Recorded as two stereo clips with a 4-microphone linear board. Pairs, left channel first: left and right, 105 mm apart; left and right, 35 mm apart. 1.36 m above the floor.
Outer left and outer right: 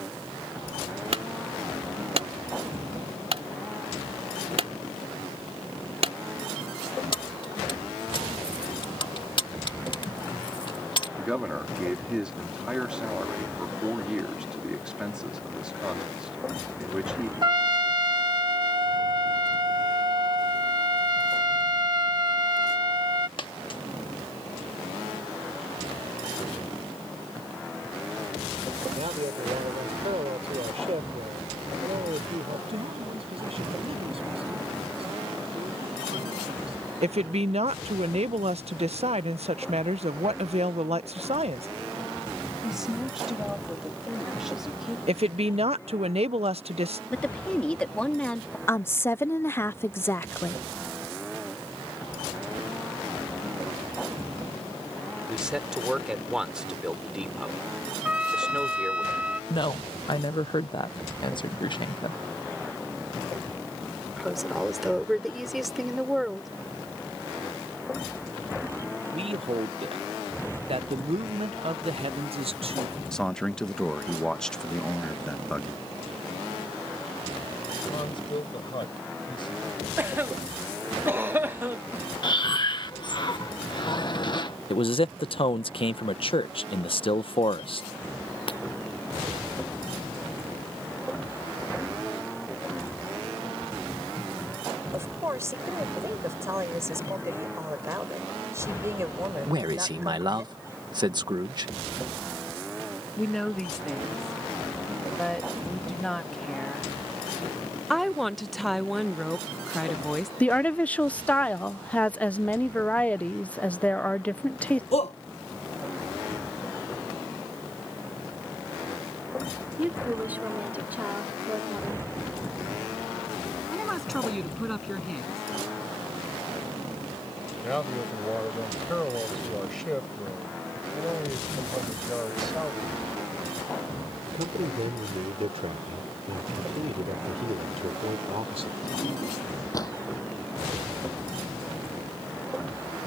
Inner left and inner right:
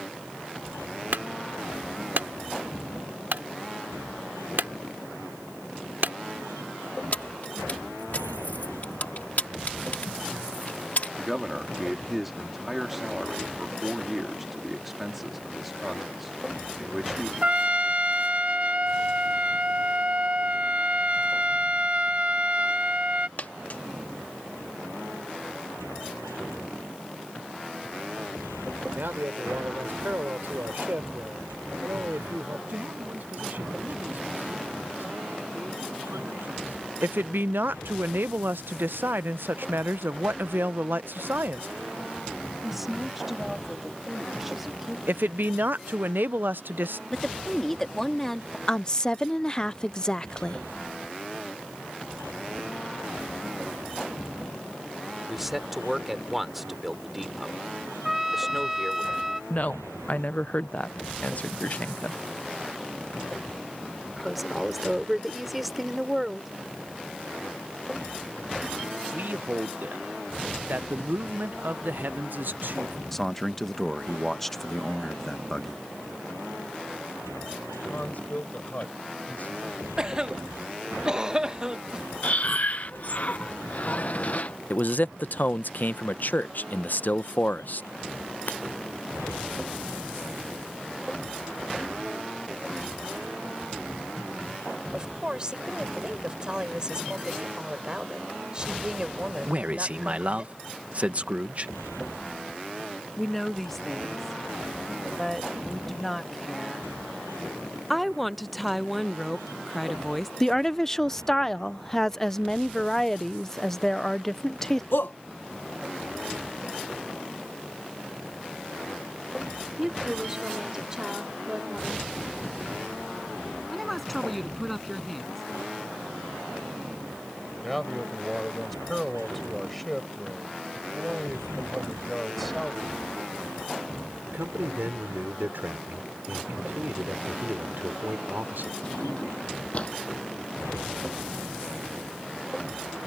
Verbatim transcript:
The governor gave his entire salary for four years to the expenses of this contest, in which he Now we have to run around parallel to our cliff here. If it be not to enable us to decide in such matters, of what avail the lights of science? He snatched it off with the finish as he kicked. If it be not to enable us to dis- With the penny that one man... On seven and a half exactly. We set to work at once to build the depot. The snow here would... No, I never heard that, answered Grushenka. Pose it all as though it were the easiest thing in the world. We hold that the movement of the heavens is true. Sauntering to the door, he watched for the owner of that buggy. It was as if the tones came from a church in the still forest. Of course, he couldn't think of telling Missus Fogarty all about it. She being a woman... Where is he, my love? Said Scrooge. We know these things, but we do not care. I want to tie one rope, cried a voice. The artificial style has as many varieties as there are different tastes. Oh. You foolish romantic child, Lord Mother. When must trouble you to put up your hands? Now the open water runs parallel to our ship road, and only a few hundred yards south. The company then removed their tracking and completed at the wheel to a point opposite.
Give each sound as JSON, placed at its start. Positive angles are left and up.
{"t": 1.1, "sound": "a clunk", "side_deg": -70}
{"t": 7.1, "sound": "keys jangling", "side_deg": 50}
{"t": 11.2, "sound": "a man speaking", "side_deg": -10}
{"t": 17.4, "sound": "a trumpet", "side_deg": -45}
{"t": 23.4, "sound": "a dropped coin", "side_deg": 50}
{"t": 28.9, "sound": "a man speaking", "side_deg": -80}
{"t": 32.7, "sound": "a man speaking", "side_deg": -65}
{"t": 37.0, "sound": "a woman speaking", "side_deg": -85}
{"t": 42.6, "sound": "a woman speaking", "side_deg": -5}
{"t": 45.1, "sound": "a woman speaking", "side_deg": -75}
{"t": 47.1, "sound": "a woman speaking", "side_deg": 10}
{"t": 48.7, "sound": "a woman speaking", "side_deg": 25}
{"t": 55.3, "sound": "a man speaking", "side_deg": -5}
{"t": 58.0, "sound": "a trumpet", "side_deg": -10}
{"t": 59.5, "sound": "a woman speaking", "side_deg": 50}
{"t": 63.9, "sound": "a woman speaking", "side_deg": 0}
{"t": 69.1, "sound": "a man speaking", "side_deg": -65}
{"t": 73.1, "sound": "a man speaking", "side_deg": 5}
{"t": 77.9, "sound": "a man speaking", "side_deg": 50}
{"t": 80.0, "sound": "a cough", "side_deg": -20}
{"t": 82.2, "sound": "breathing", "side_deg": 45}
{"t": 84.7, "sound": "a man speaking", "side_deg": 60}
{"t": 88.5, "sound": "breaking glass", "side_deg": 60}
{"t": 94.9, "sound": "a woman speaking", "side_deg": -25}
{"t": 99.5, "sound": "a man speaking", "side_deg": -45}
{"t": 103.2, "sound": "a woman speaking", "side_deg": 5}
{"t": 107.9, "sound": "a woman speaking", "side_deg": 0}
{"t": 110.4, "sound": "a woman speaking", "side_deg": 15}
{"t": 114.9, "sound": "a shout", "side_deg": 75}
{"t": 119.8, "sound": "a woman speaking", "side_deg": -15}
{"t": 123.7, "sound": "a man speaking", "side_deg": 0}
{"t": 127.6, "sound": "a man speaking", "side_deg": 5}
{"t": 134.3, "sound": "a man speaking", "side_deg": -70}
{"t": 138.8, "sound": "a drawer", "side_deg": 35}